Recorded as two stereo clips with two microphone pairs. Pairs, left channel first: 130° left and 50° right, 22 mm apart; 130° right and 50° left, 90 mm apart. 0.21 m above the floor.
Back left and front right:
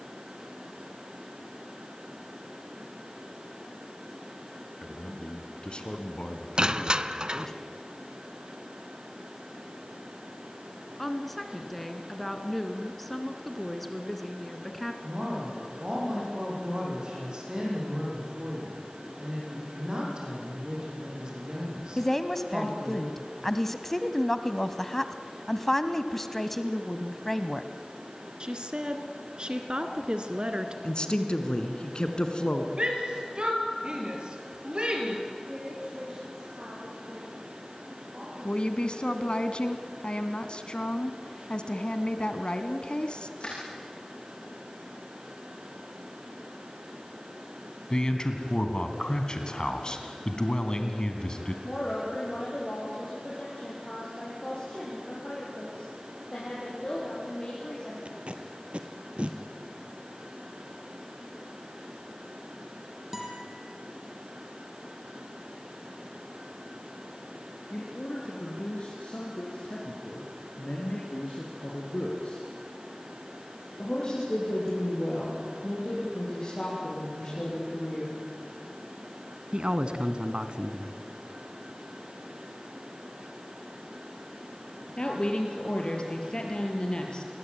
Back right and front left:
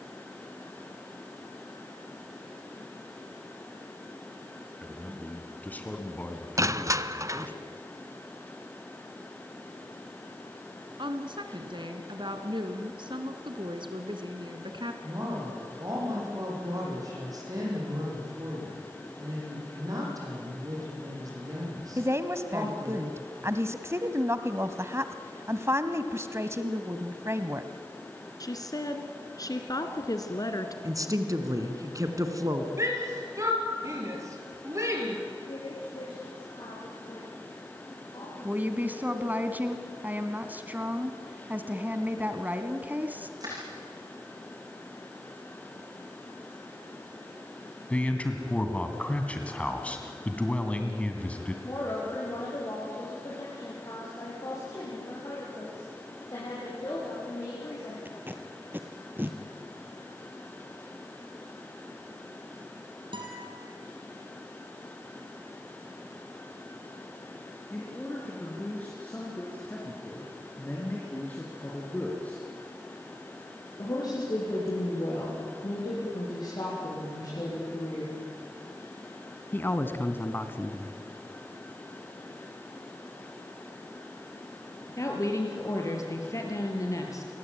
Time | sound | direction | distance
4.8 | a man speaking | 155° left | 3 m
6.6 | crushing | 5° right | 0.7 m
11.0 | a woman speaking | 50° left | 2.5 m
15.0 | a woman speaking | straight ahead | 9.5 m
22.0 | a woman speaking | 70° left | 1.1 m
28.4 | a woman speaking | 90° right | 2.5 m
30.8 | a woman speaking | 90° left | 2.5 m
32.8 | a shout | 5° right | 5.5 m
35.5 | a woman speaking | 105° right | 6.5 m
38.4 | a woman speaking | 115° left | 1.6 m
43.4 | crushing | 95° left | 9.5 m
47.9 | a man speaking | 160° left | 2 m
51.6 | a woman speaking | 175° left | 8 m
58.0 | tape being pulled | 20° right | 1.9 m
63.1 | a guitar | 25° left | 4 m
67.7 | a man speaking | 160° left | 4 m
73.8 | a woman speaking | 175° right | 9.5 m
79.5 | a man speaking | 75° right | 1.7 m
84.9 | a woman speaking | 175° left | 4.5 m